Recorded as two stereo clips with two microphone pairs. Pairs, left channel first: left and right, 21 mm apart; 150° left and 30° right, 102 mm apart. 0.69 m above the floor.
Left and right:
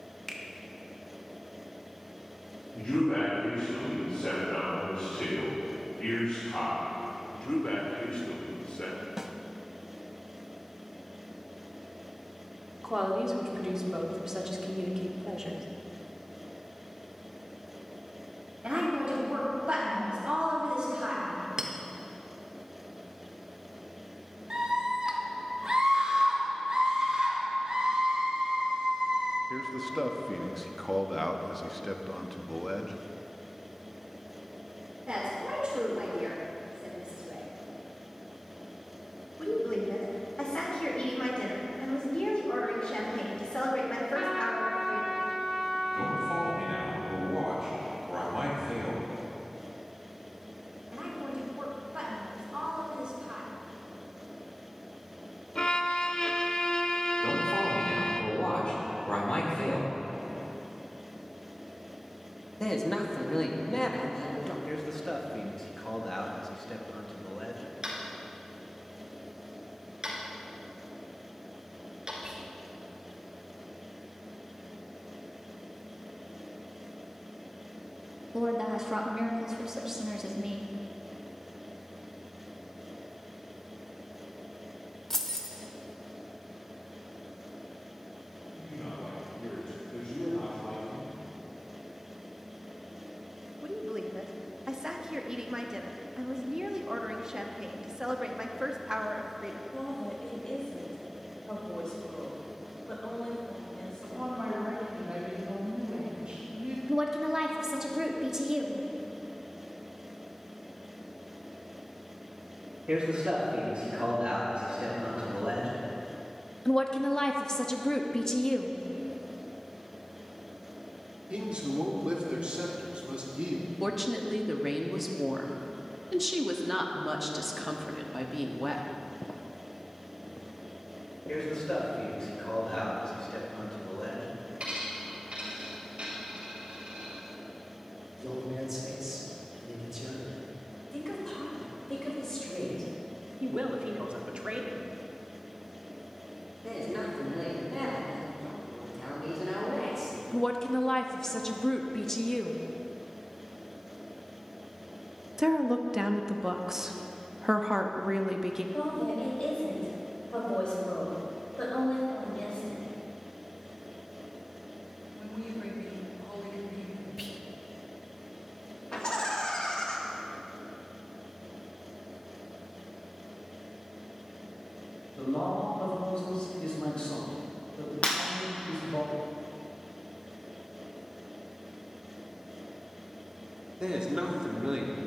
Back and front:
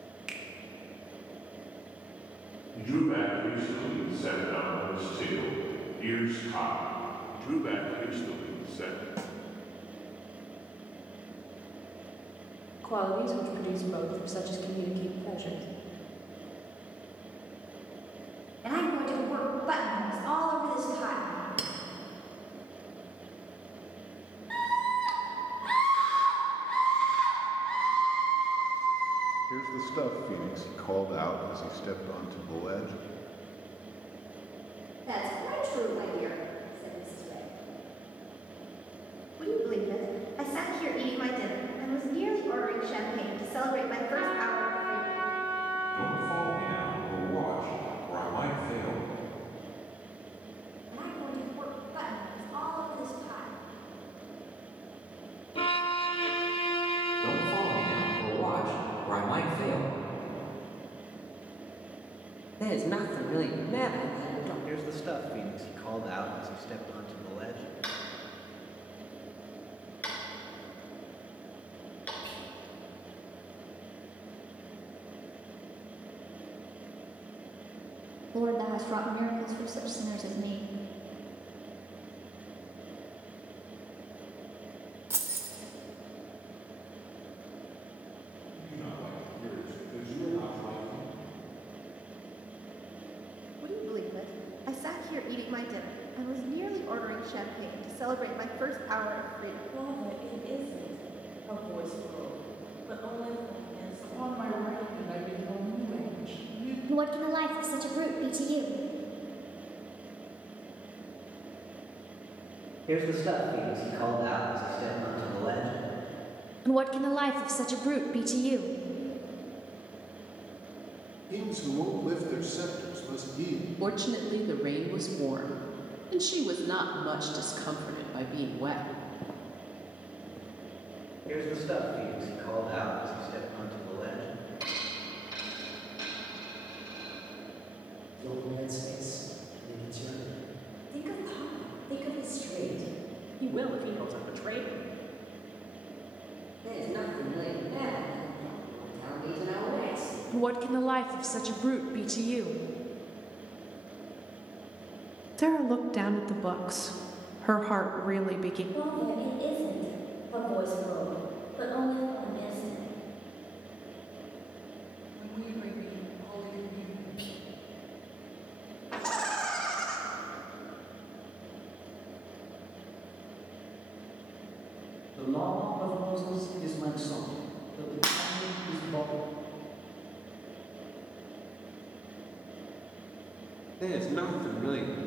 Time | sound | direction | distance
0.3 | a finger snap | 50° left | 1.0 m
2.8 | a man speaking | 85° left | 4 m
7.3 | a man speaking | 70° left | 1.9 m
9.2 | a snare drum | 30° right | 0.5 m
12.8 | a woman speaking | 150° right | 1.2 m
18.6 | a woman speaking | 110° right | 3.5 m
21.6 | a clink | 25° right | 0.8 m
24.5 | a scream | 130° right | 3 m
29.5 | a man speaking | 175° left | 0.7 m
35.1 | a woman speaking | 70° right | 2 m
39.4 | a woman speaking | 75° left | 2.5 m
44.1 | a trumpet | 5° left | 1.2 m
45.9 | a man speaking | 160° right | 4 m
50.9 | a woman speaking | 55° right | 2 m
55.5 | a violin | 150° left | 0.6 m
57.2 | a man speaking | 110° left | 2 m
62.6 | a man speaking | 120° left | 1.0 m
64.7 | a man speaking | 65° left | 1.0 m
67.8 | tapping | 135° right | 2.5 m
72.2 | whispering | 30° right | 1.4 m
78.3 | a woman speaking | 25° right | 0.8 m
85.1 | keys jangling | 30° left | 1.0 m
88.5 | a man speaking | 90° left | 2 m
93.6 | a woman speaking | 40° right | 0.8 m
99.7 | a woman speaking | 50° left | 3 m
104.0 | a woman speaking | 110° right | 3.5 m
106.9 | a woman speaking | 25° right | 1.2 m
112.9 | a man speaking | 75° right | 3.5 m
116.7 | a woman speaking | 70° left | 0.7 m
121.3 | a man speaking | 85° right | 1.6 m
123.8 | a woman speaking | straight ahead | 0.9 m
129.2 | footsteps | 85° left | 0.8 m
131.3 | a man speaking | 50° left | 3 m
134.6 | a dropped coin | 75° right | 4 m
138.2 | a man speaking | 10° right | 2.5 m
140.9 | a woman speaking | 30° left | 3 m
143.4 | a woman speaking | 65° right | 1.0 m
146.6 | a man speaking | straight ahead | 2 m
150.3 | a woman speaking | 70° left | 0.7 m
155.4 | a woman speaking | 115° right | 0.5 m
158.7 | a woman speaking | 115° left | 3.5 m
165.2 | a woman speaking | 15° left | 4 m
167.2 | whispering | 175° right | 0.8 m
168.9 | laughter | 75° left | 1.7 m
175.2 | a man speaking | 70° left | 3.5 m
178.0 | breaking glass | 100° left | 3.5 m
183.8 | a man speaking | 130° right | 1.2 m